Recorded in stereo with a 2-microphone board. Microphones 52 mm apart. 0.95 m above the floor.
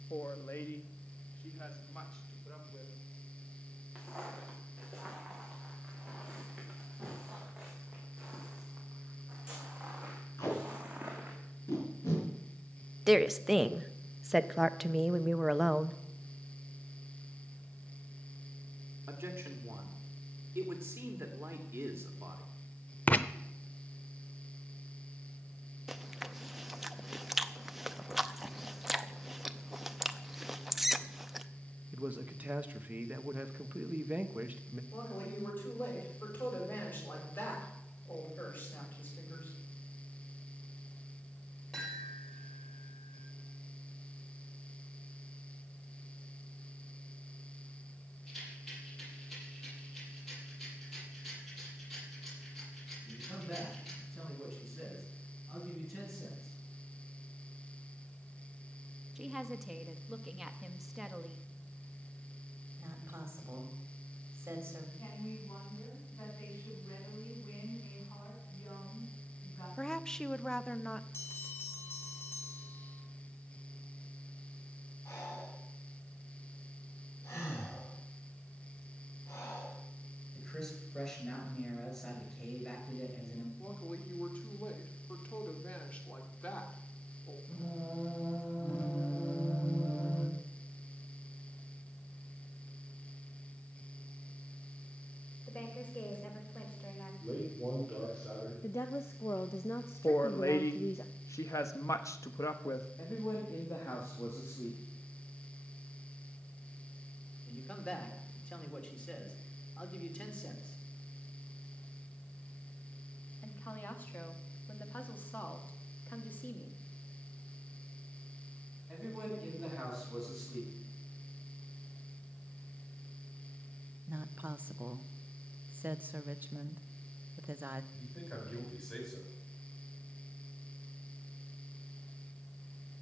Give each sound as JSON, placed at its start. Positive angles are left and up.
{"t": 0.1, "sound": "a woman speaking", "side_deg": 70, "distance_m": 0.9}
{"t": 4.0, "sound": "footsteps", "side_deg": 0, "distance_m": 6.5}
{"t": 10.4, "sound": "tape being pulled", "side_deg": 65, "distance_m": 4.5}
{"t": 13.1, "sound": "a woman speaking", "side_deg": -5, "distance_m": 0.6}
{"t": 19.1, "sound": "a man speaking", "side_deg": -45, "distance_m": 2.5}
{"t": 23.1, "sound": "writing", "side_deg": 30, "distance_m": 0.7}
{"t": 25.9, "sound": "chewing", "side_deg": -5, "distance_m": 0.6}
{"t": 31.9, "sound": "a man speaking", "side_deg": -30, "distance_m": 0.8}
{"t": 34.9, "sound": "a woman speaking", "side_deg": 35, "distance_m": 5.5}
{"t": 41.7, "sound": "a chime", "side_deg": 5, "distance_m": 9.0}
{"t": 48.3, "sound": "a rattle", "side_deg": 0, "distance_m": 8.5}
{"t": 53.0, "sound": "a man speaking", "side_deg": 5, "distance_m": 8.0}
{"t": 59.1, "sound": "a woman speaking", "side_deg": -5, "distance_m": 1.3}
{"t": 62.8, "sound": "a woman speaking", "side_deg": -45, "distance_m": 3.0}
{"t": 65.0, "sound": "a woman speaking", "side_deg": 60, "distance_m": 7.5}
{"t": 69.8, "sound": "a woman speaking", "side_deg": 10, "distance_m": 0.7}
{"t": 71.1, "sound": "a bell", "side_deg": 55, "distance_m": 1.8}
{"t": 75.0, "sound": "breathing", "side_deg": 85, "distance_m": 4.5}
{"t": 80.3, "sound": "a man speaking", "side_deg": 10, "distance_m": 5.0}
{"t": 83.6, "sound": "a woman speaking", "side_deg": 25, "distance_m": 2.5}
{"t": 87.5, "sound": "singing", "side_deg": 40, "distance_m": 6.5}
{"t": 95.5, "sound": "a woman speaking", "side_deg": 30, "distance_m": 3.5}
{"t": 97.2, "sound": "a man speaking", "side_deg": 5, "distance_m": 4.0}
{"t": 98.6, "sound": "a woman speaking", "side_deg": 55, "distance_m": 0.6}
{"t": 100.0, "sound": "a woman speaking", "side_deg": 70, "distance_m": 0.9}
{"t": 103.0, "sound": "a man speaking", "side_deg": 55, "distance_m": 2.0}
{"t": 107.5, "sound": "a man speaking", "side_deg": 20, "distance_m": 2.5}
{"t": 113.4, "sound": "a woman speaking", "side_deg": 35, "distance_m": 1.8}
{"t": 118.9, "sound": "a man speaking", "side_deg": -5, "distance_m": 9.0}
{"t": 124.1, "sound": "a woman speaking", "side_deg": -40, "distance_m": 0.6}
{"t": 127.9, "sound": "a man speaking", "side_deg": 15, "distance_m": 5.0}